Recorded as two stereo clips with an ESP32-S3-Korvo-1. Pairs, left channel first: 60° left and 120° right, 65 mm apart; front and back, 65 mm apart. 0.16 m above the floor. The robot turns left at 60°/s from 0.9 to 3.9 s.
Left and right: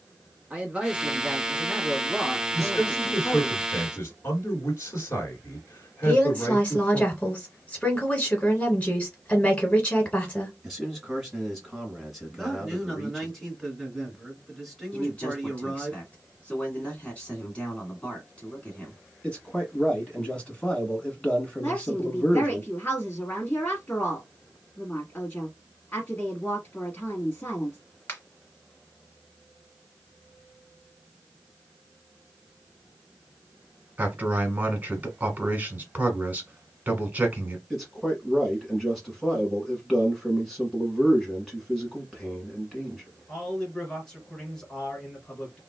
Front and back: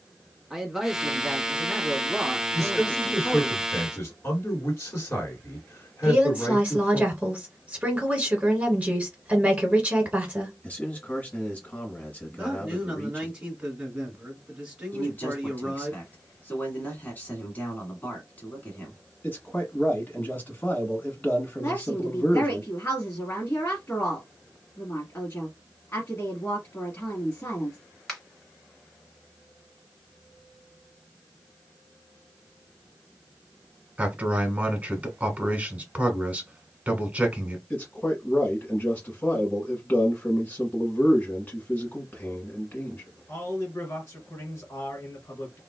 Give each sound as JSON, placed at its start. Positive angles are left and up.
{"t": 0.5, "sound": "a man speaking", "azimuth_deg": -100, "distance_m": 1.0}
{"t": 2.5, "sound": "a man speaking", "azimuth_deg": 110, "distance_m": 1.6}
{"t": 6.0, "sound": "a woman speaking", "azimuth_deg": 125, "distance_m": 1.4}
{"t": 10.6, "sound": "a man speaking", "azimuth_deg": -30, "distance_m": 1.4}
{"t": 12.3, "sound": "a man speaking", "azimuth_deg": 135, "distance_m": 1.6}
{"t": 14.9, "sound": "a man speaking", "azimuth_deg": 10, "distance_m": 1.7}
{"t": 19.2, "sound": "a man speaking", "azimuth_deg": 5, "distance_m": 1.2}
{"t": 21.6, "sound": "a woman speaking", "azimuth_deg": 15, "distance_m": 1.3}
{"t": 28.1, "sound": "a finger snap", "azimuth_deg": 75, "distance_m": 1.6}
{"t": 34.0, "sound": "a man speaking", "azimuth_deg": -145, "distance_m": 1.2}
{"t": 37.7, "sound": "a man speaking", "azimuth_deg": -30, "distance_m": 1.2}
{"t": 43.3, "sound": "a man speaking", "azimuth_deg": -20, "distance_m": 1.7}